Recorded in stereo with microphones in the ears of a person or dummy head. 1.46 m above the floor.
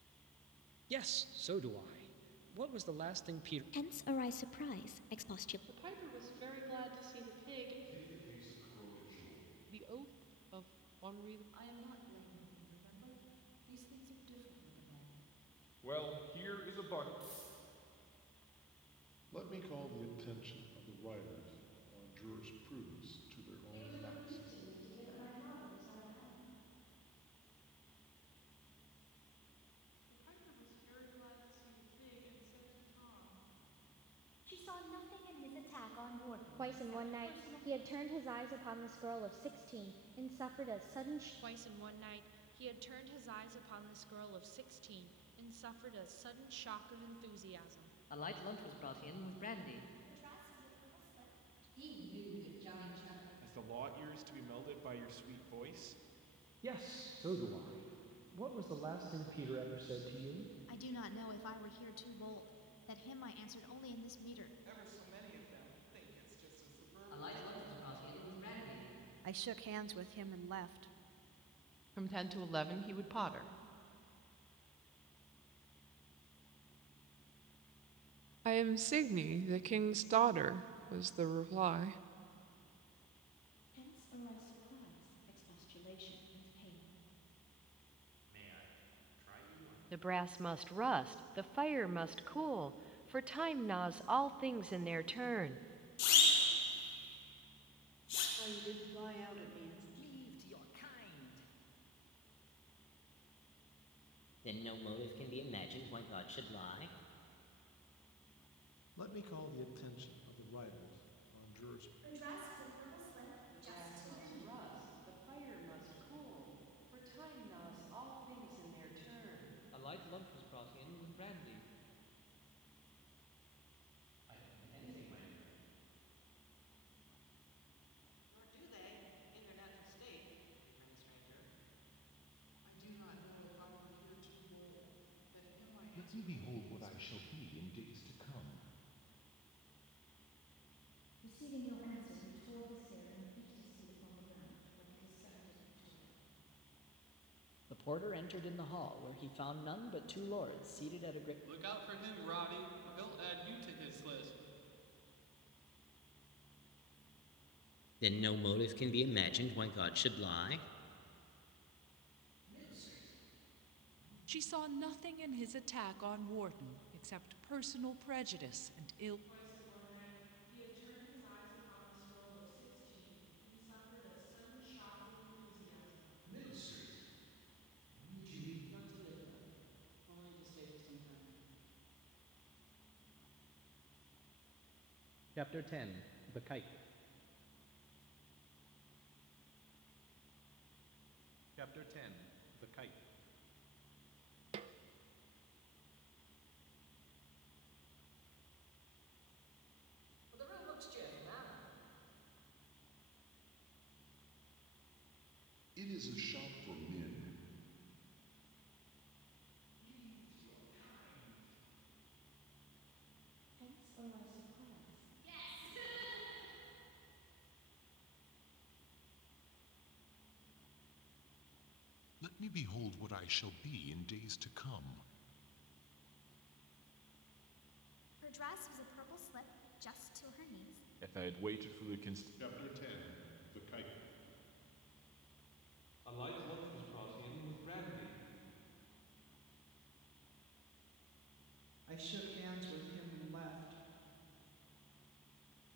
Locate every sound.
0.9 s a man speaking: 35° right (ahead or behind), 0.8 m
3.7 s a woman speaking: 45° left (ahead or behind), 0.6 m
5.7 s a woman speaking: 25° right (ahead or behind), 3.5 m
7.8 s a man speaking: 15° left (ahead or behind), 8 m
9.7 s a woman speaking: 25° right (ahead or behind), 0.8 m
11.5 s a woman speaking: 85° right, 3.5 m
15.8 s a man speaking: 10° left (ahead or behind), 2 m
17.2 s a dropped coin: 5° right (ahead or behind), 6.5 m
19.3 s a man speaking: 5° left (ahead or behind), 2.5 m
23.7 s a woman speaking: 20° left (ahead or behind), 7 m
30.1 s a woman speaking: 65° left (ahead or behind), 3.5 m
34.5 s a woman speaking: 10° left (ahead or behind), 2.5 m
36.6 s a woman speaking: 15° right (ahead or behind), 0.8 m
41.4 s a woman speaking: 55° right (ahead or behind), 1.3 m
48.1 s a man speaking: 35° left (ahead or behind), 1.6 m
50.0 s a woman speaking: 35° right (ahead or behind), 8 m
51.8 s a woman speaking: 30° right (ahead or behind), 9.5 m
53.4 s a man speaking: 45° right (ahead or behind), 1.9 m
56.6 s a man speaking: 20° right (ahead or behind), 1.4 m
60.7 s a woman speaking: 70° left (ahead or behind), 1.1 m
64.7 s a woman speaking: 55° right (ahead or behind), 3 m
67.1 s a man speaking: 70° left (ahead or behind), 5.5 m
69.2 s a woman speaking: 60° right (ahead or behind), 0.8 m
72.0 s a woman speaking: centre (ahead or behind), 1.0 m
78.5 s a woman speaking: 35° right (ahead or behind), 0.6 m
83.7 s a woman speaking: 45° left (ahead or behind), 2.5 m
88.3 s a man speaking: 55° right (ahead or behind), 4.5 m
89.9 s a woman speaking: 5° right (ahead or behind), 0.6 m
96.0 s a siren: 75° left (ahead or behind), 3 m; by 98.3 s 55° left (ahead or behind), 2.5 m
98.4 s a woman speaking: 5° right (ahead or behind), 3.5 m
100.0 s a man speaking: 45° left (ahead or behind), 1.7 m
104.4 s a man speaking: 30° left (ahead or behind), 1.3 m
109.0 s a man speaking: 75° left (ahead or behind), 1.5 m
112.0 s a woman speaking: 55° right (ahead or behind), 7 m
113.5 s a woman speaking: 20° right (ahead or behind), 4.5 m
119.7 s a man speaking: 30° left (ahead or behind), 2.0 m
124.3 s a man speaking: 20° right (ahead or behind), 8.5 m
128.3 s a man speaking: 80° left, 4 m
132.7 s a woman speaking: 85° left, 4.5 m
135.9 s a man speaking: 25° left (ahead or behind), 1.3 m
141.2 s a woman speaking: 40° left (ahead or behind), 3 m
147.7 s a man speaking: 25° left (ahead or behind), 1.1 m
151.4 s a man speaking: 75° right (ahead or behind), 3 m
158.0 s a man speaking: 50° left (ahead or behind), 0.7 m
162.5 s a man speaking: 50° right (ahead or behind), 7.5 m
164.3 s a woman speaking: 65° right (ahead or behind), 0.7 m
169.3 s a woman speaking: 30° left (ahead or behind), 10 m
176.3 s a man speaking: 85° right, 6 m
178.7 s a woman speaking: 70° right (ahead or behind), 3.5 m
185.4 s a man speaking: centre (ahead or behind), 0.7 m
191.6 s a man speaking: 60° right (ahead or behind), 1.4 m
194.5 s a snare drum: 25° right (ahead or behind), 0.6 m
200.3 s a man speaking: 80° right, 5.5 m
205.8 s a man speaking: 20° right (ahead or behind), 3.5 m
209.8 s a man speaking: 55° left (ahead or behind), 9 m
213.6 s a woman speaking: 30° right (ahead or behind), 3 m
215.2 s laughter: 70° right (ahead or behind), 5 m
222.2 s a man speaking: 75° left (ahead or behind), 0.5 m
228.2 s a woman speaking: 65° left (ahead or behind), 1.4 m
231.0 s a man speaking: 15° right (ahead or behind), 0.9 m
232.4 s a man speaking: 55° left (ahead or behind), 3 m
236.1 s a man speaking: 25° left (ahead or behind), 3.5 m
241.9 s a woman speaking: 60° right (ahead or behind), 3 m